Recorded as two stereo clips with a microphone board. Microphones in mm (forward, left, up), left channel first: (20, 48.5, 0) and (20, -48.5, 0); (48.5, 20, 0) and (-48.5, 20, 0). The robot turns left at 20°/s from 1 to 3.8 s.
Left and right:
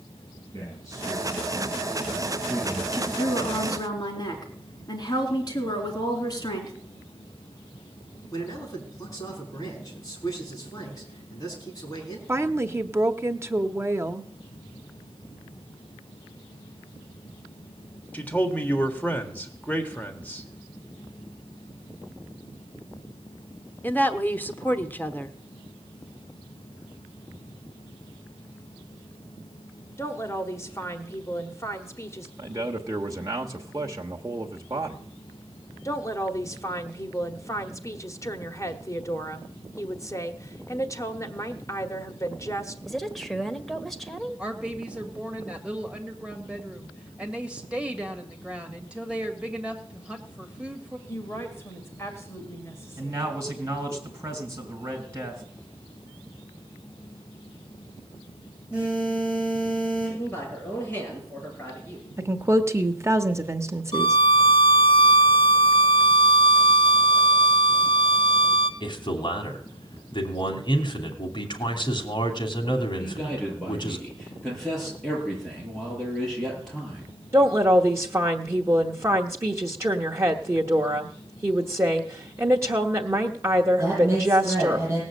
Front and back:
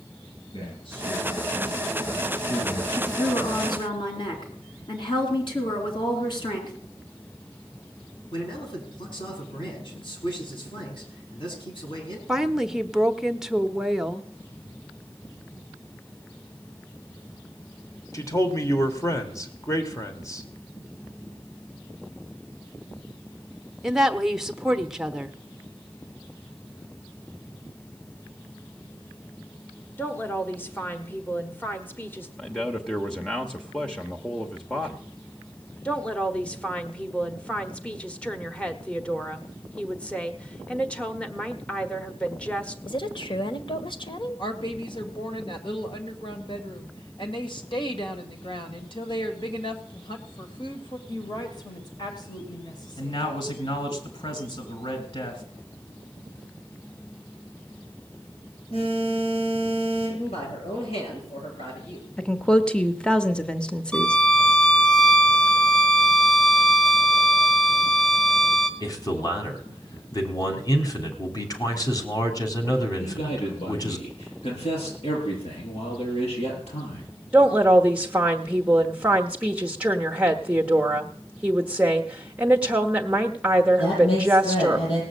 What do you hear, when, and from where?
0.5 s a man speaking: 35° left, 9.5 m; by 2.8 s straight ahead, 9.5 m
2.9 s a woman speaking: 55° left, 4 m; by 6.7 s 40° left, 4 m
8.3 s a man speaking: 35° left, 5 m
12.3 s a woman speaking: 100° right, 0.8 m
18.1 s a man speaking: 25° left, 1.6 m
23.8 s a woman speaking: 105° left, 0.9 m
30.0 s a woman speaking: 55° left, 1.5 m
32.4 s a man speaking: 75° right, 1.0 m
35.9 s a woman speaking: 70° left, 1.2 m
42.9 s a woman speaking: straight ahead, 1.2 m
44.4 s a woman speaking: 15° right, 2 m
51.1 s a woman speaking: 30° left, 1.8 m
53.0 s a man speaking: 30° right, 3.5 m
58.7 s a phone buzzing: 15° right, 8 m
60.1 s a man speaking: 15° left, 8.5 m
62.2 s a woman speaking: 70° right, 1.1 m
63.9 s a violin: 85° left, 1.2 m
68.8 s a man speaking: 50° left, 2.5 m
73.0 s a man speaking: 5° left, 8.5 m
77.3 s a woman speaking: 115° right, 1.0 m
83.8 s a woman speaking: 25° right, 9 m